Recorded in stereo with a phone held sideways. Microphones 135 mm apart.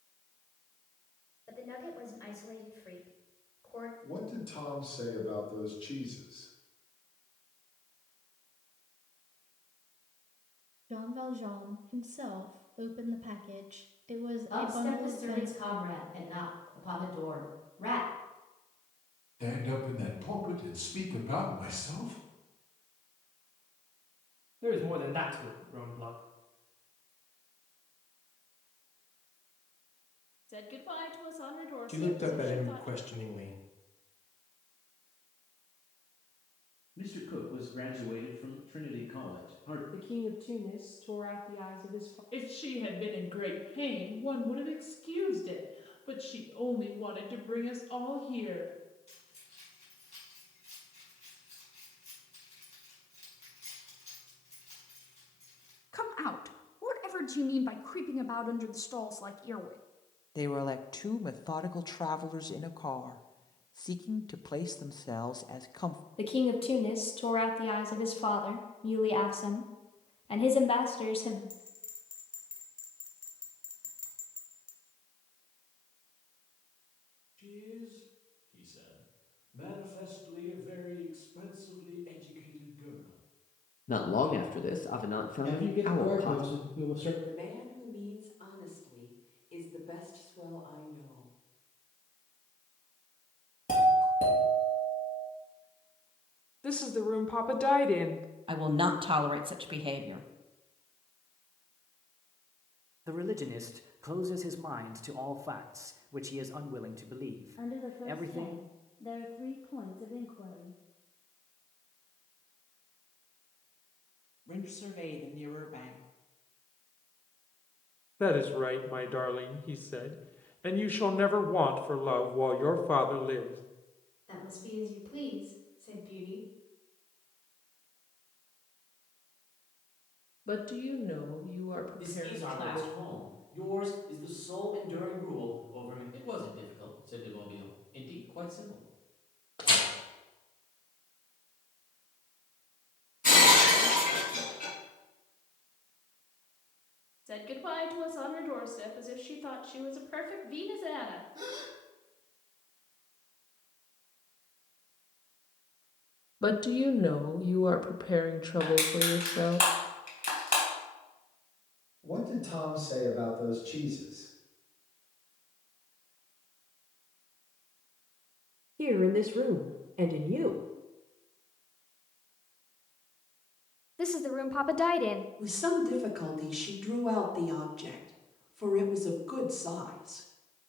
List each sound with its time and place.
1.5 s a woman speaking: 25° left (ahead or behind), 2.5 m
4.0 s a man speaking: 40° left (ahead or behind), 2.5 m
10.9 s a woman speaking: 55° right (ahead or behind), 0.5 m
14.5 s a woman speaking: 50° left (ahead or behind), 4.5 m
19.4 s a man speaking: 70° left (ahead or behind), 3 m
24.6 s a man speaking: 35° right (ahead or behind), 1.3 m
30.5 s a woman speaking: 50° left (ahead or behind), 1.2 m
31.9 s a man speaking: 50° left (ahead or behind), 1.3 m
37.0 s a man speaking: 50° left (ahead or behind), 1.4 m
39.9 s a woman speaking: 40° left (ahead or behind), 0.8 m
42.3 s a woman speaking: 45° left (ahead or behind), 2.0 m
49.1 s keys jangling: 50° left (ahead or behind), 5 m
55.9 s a woman speaking: 25° left (ahead or behind), 0.6 m
60.4 s a woman speaking: 30° left (ahead or behind), 0.5 m
66.2 s a woman speaking: 40° left (ahead or behind), 1.0 m
71.5 s a bell: 65° left (ahead or behind), 1.8 m
77.4 s a man speaking: 80° left, 3.5 m
83.9 s a man speaking: 70° left (ahead or behind), 0.7 m
85.4 s a man speaking: 55° left (ahead or behind), 1.3 m
87.2 s a woman speaking: 45° left (ahead or behind), 3 m
93.7 s a doorbell: 70° left (ahead or behind), 2.5 m
96.6 s a woman speaking: 5° left (ahead or behind), 0.9 m
98.5 s a woman speaking: 40° right (ahead or behind), 0.7 m
103.1 s a man speaking: 20° right (ahead or behind), 0.7 m
107.6 s a woman speaking: 30° left (ahead or behind), 1.1 m
114.5 s a woman speaking: 55° left (ahead or behind), 1.5 m
118.2 s a woman speaking: 10° left (ahead or behind), 0.9 m
124.3 s a woman speaking: 40° left (ahead or behind), 5 m
130.5 s a woman speaking: 75° left (ahead or behind), 1.2 m
132.0 s a man speaking: 60° left (ahead or behind), 3.5 m
136.1 s a man speaking: 75° left (ahead or behind), 3.5 m
139.6 s tearing paper: 35° left (ahead or behind), 1.6 m
143.2 s breaking glass: 80° left, 5 m
147.3 s a woman speaking: 10° left (ahead or behind), 2.0 m
151.3 s a gasp: 30° right (ahead or behind), 1.5 m
156.4 s a woman speaking: 30° left (ahead or behind), 0.6 m
158.6 s crushing: 75° left (ahead or behind), 3 m
162.0 s a man speaking: 70° left (ahead or behind), 3.5 m
168.8 s a woman speaking: 60° right (ahead or behind), 0.5 m
174.0 s a woman speaking: 5° left (ahead or behind), 0.6 m
175.4 s a woman speaking: centre (ahead or behind), 2 m